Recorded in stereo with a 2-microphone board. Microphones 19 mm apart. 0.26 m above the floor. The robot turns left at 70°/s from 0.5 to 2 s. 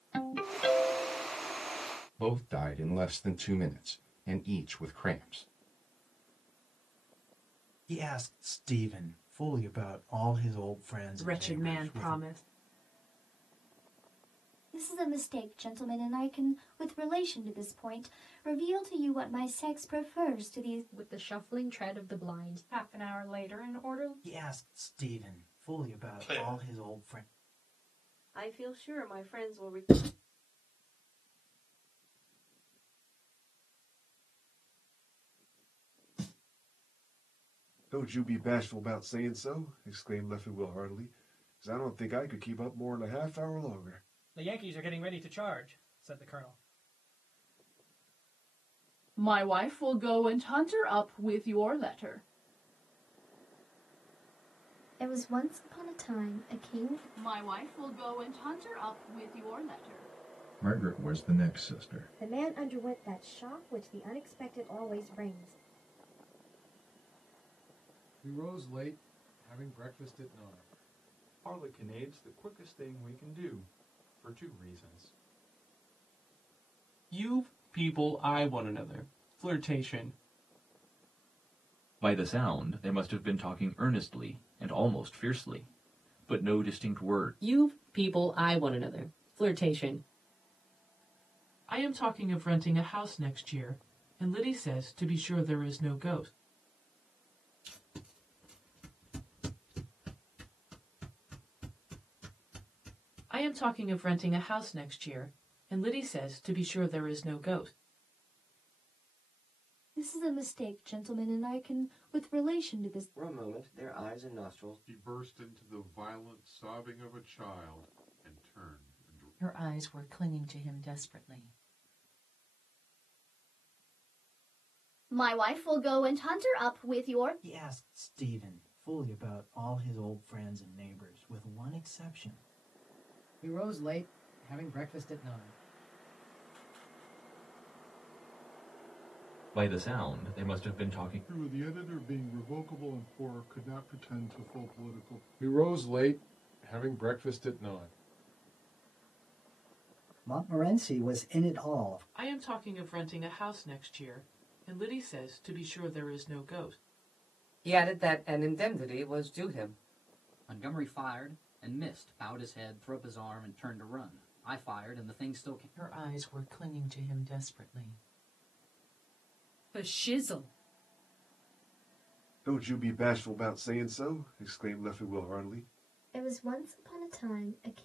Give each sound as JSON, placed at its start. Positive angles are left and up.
{"t": 0.1, "sound": "a ringtone", "azimuth_deg": 60, "distance_m": 1.6}
{"t": 2.2, "sound": "a man speaking", "side_deg": 20, "distance_m": 1.8}
{"t": 7.9, "sound": "a man speaking", "side_deg": -5, "distance_m": 1.1}
{"t": 11.2, "sound": "a woman speaking", "side_deg": -45, "distance_m": 2.0}
{"t": 14.7, "sound": "a woman speaking", "side_deg": 25, "distance_m": 1.5}
{"t": 20.9, "sound": "a woman speaking", "side_deg": 25, "distance_m": 1.0}
{"t": 22.7, "sound": "a woman speaking", "side_deg": -40, "distance_m": 2.0}
{"t": 24.2, "sound": "a man speaking", "side_deg": 15, "distance_m": 2.0}
{"t": 26.2, "sound": "a man speaking", "side_deg": 0, "distance_m": 1.1}
{"t": 28.4, "sound": "a woman speaking", "side_deg": 40, "distance_m": 1.4}
{"t": 29.9, "sound": "writing", "side_deg": 85, "distance_m": 0.7}
{"t": 36.2, "sound": "a snare drum", "side_deg": -40, "distance_m": 2.5}
{"t": 37.9, "sound": "a man speaking", "side_deg": 15, "distance_m": 0.9}
{"t": 44.4, "sound": "a man speaking", "side_deg": -20, "distance_m": 1.0}
{"t": 49.2, "sound": "a woman speaking", "side_deg": -30, "distance_m": 1.3}
{"t": 55.0, "sound": "a woman speaking", "side_deg": 25, "distance_m": 1.6}
{"t": 57.2, "sound": "a woman speaking", "side_deg": -45, "distance_m": 2.0}
{"t": 60.6, "sound": "a man speaking", "side_deg": -40, "distance_m": 2.5}
{"t": 62.2, "sound": "a woman speaking", "side_deg": 35, "distance_m": 1.6}
{"t": 68.2, "sound": "a man speaking", "side_deg": -35, "distance_m": 2.0}
{"t": 71.5, "sound": "a man speaking", "side_deg": -45, "distance_m": 2.0}
{"t": 77.1, "sound": "a man speaking", "side_deg": 45, "distance_m": 1.6}
{"t": 82.0, "sound": "a man speaking", "side_deg": -30, "distance_m": 1.9}
{"t": 87.4, "sound": "a man speaking", "side_deg": -10, "distance_m": 1.4}
{"t": 91.7, "sound": "a woman speaking", "side_deg": -50, "distance_m": 2.0}
{"t": 97.7, "sound": "tape being pulled", "side_deg": -70, "distance_m": 1.5}
{"t": 103.3, "sound": "a woman speaking", "side_deg": 30, "distance_m": 1.2}
{"t": 110.0, "sound": "a woman speaking", "side_deg": -20, "distance_m": 1.7}
{"t": 113.2, "sound": "a man speaking", "side_deg": -50, "distance_m": 1.8}
{"t": 114.9, "sound": "a man speaking", "side_deg": -40, "distance_m": 2.5}
{"t": 119.4, "sound": "a woman speaking", "side_deg": 35, "distance_m": 1.2}
{"t": 125.1, "sound": "a woman speaking", "side_deg": -10, "distance_m": 1.1}
{"t": 127.4, "sound": "a man speaking", "side_deg": -50, "distance_m": 2.0}
{"t": 133.4, "sound": "a man speaking", "side_deg": 0, "distance_m": 1.9}
{"t": 139.5, "sound": "a man speaking", "side_deg": -45, "distance_m": 2.0}
{"t": 141.3, "sound": "a man speaking", "side_deg": 35, "distance_m": 1.8}
{"t": 145.4, "sound": "a man speaking", "side_deg": -40, "distance_m": 1.2}
{"t": 150.3, "sound": "a man speaking", "side_deg": -25, "distance_m": 1.5}
{"t": 152.2, "sound": "a woman speaking", "side_deg": -50, "distance_m": 2.0}
{"t": 157.7, "sound": "a man speaking", "side_deg": -35, "distance_m": 1.5}
{"t": 160.5, "sound": "a man speaking", "side_deg": -15, "distance_m": 1.2}
{"t": 165.8, "sound": "a woman speaking", "side_deg": 15, "distance_m": 1.2}
{"t": 169.7, "sound": "a woman speaking", "side_deg": -10, "distance_m": 1.1}
{"t": 172.5, "sound": "a man speaking", "side_deg": 30, "distance_m": 1.2}
{"t": 176.1, "sound": "a woman speaking", "side_deg": 20, "distance_m": 1.4}